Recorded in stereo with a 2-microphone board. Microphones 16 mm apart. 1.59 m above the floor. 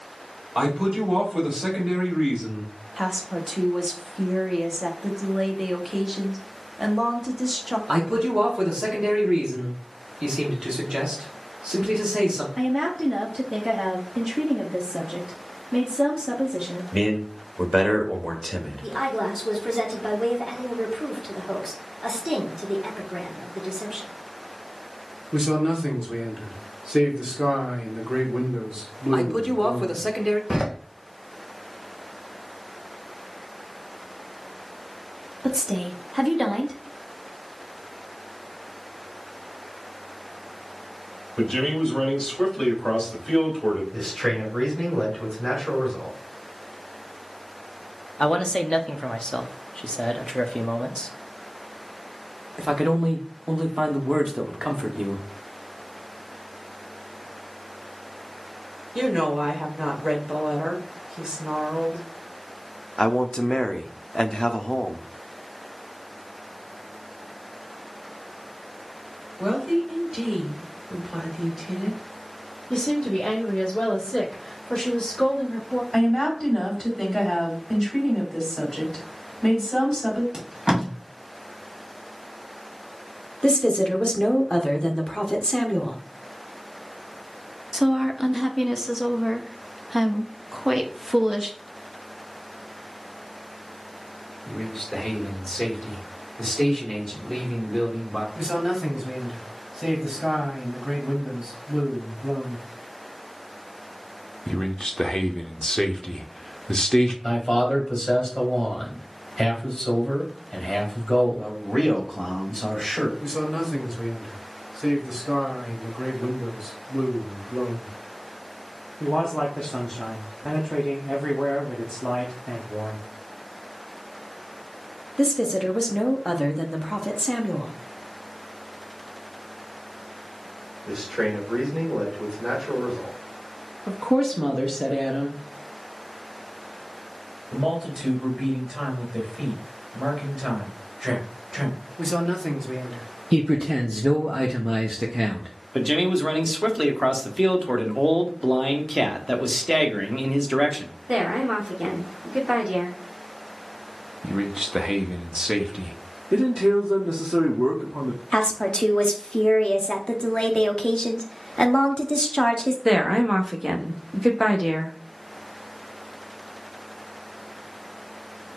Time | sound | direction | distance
0.6 | a man speaking | 35° right (ahead or behind) | 2.5 m
3.0 | a woman speaking | 10° right (ahead or behind) | 0.9 m
7.9 | a man speaking | 75° right (ahead or behind) | 1.1 m
12.6 | a woman speaking | 40° right (ahead or behind) | 0.8 m
16.9 | a man speaking | centre (ahead or behind) | 1.2 m
18.8 | a woman speaking | 40° right (ahead or behind) | 1.5 m
25.3 | a man speaking | 50° right (ahead or behind) | 1.2 m
29.1 | a man speaking | 20° left (ahead or behind) | 0.8 m
30.5 | a door slam | 55° right (ahead or behind) | 0.9 m
35.4 | a woman speaking | 30° right (ahead or behind) | 0.8 m
41.4 | a man speaking | 50° left (ahead or behind) | 2 m
43.9 | a man speaking | 35° left (ahead or behind) | 2.5 m
48.2 | a man speaking | 70° left (ahead or behind) | 0.6 m
52.6 | a man speaking | 70° right (ahead or behind) | 0.8 m
59.0 | a woman speaking | 60° right (ahead or behind) | 1.4 m
63.0 | a man speaking | 70° left (ahead or behind) | 0.6 m
69.4 | a woman speaking | 35° right (ahead or behind) | 2 m
72.7 | a woman speaking | 60° left (ahead or behind) | 1.6 m
75.9 | a woman speaking | 25° left (ahead or behind) | 2.5 m
80.3 | tape being pulled | 45° right (ahead or behind) | 1.7 m
83.4 | a woman speaking | 80° left | 0.9 m
87.7 | a woman speaking | 25° right (ahead or behind) | 0.7 m
94.5 | a man speaking | 40° left (ahead or behind) | 2.0 m
98.3 | a man speaking | 40° right (ahead or behind) | 2.5 m
104.5 | a man speaking | 50° left (ahead or behind) | 0.7 m
107.2 | a man speaking | 50° left (ahead or behind) | 1.9 m
111.4 | a man speaking | 25° left (ahead or behind) | 2.5 m
113.2 | a man speaking | 15° right (ahead or behind) | 1.6 m
119.0 | a man speaking | 50° left (ahead or behind) | 0.7 m
125.2 | a woman speaking | 35° left (ahead or behind) | 0.9 m
130.8 | a man speaking | 50° right (ahead or behind) | 2 m
133.9 | a woman speaking | 30° left (ahead or behind) | 0.7 m
137.5 | a man speaking | 30° right (ahead or behind) | 1.9 m
142.0 | a man speaking | 30° left (ahead or behind) | 1.0 m
143.3 | a man speaking | 30° right (ahead or behind) | 0.5 m
145.8 | a man speaking | 10° left (ahead or behind) | 0.8 m
151.1 | a woman speaking | 80° right | 1.2 m
154.2 | a man speaking | 50° right (ahead or behind) | 0.7 m
156.3 | a man speaking | 80° right | 0.7 m
158.3 | a woman speaking | 80° left | 0.8 m
162.8 | a woman speaking | 25° right (ahead or behind) | 0.8 m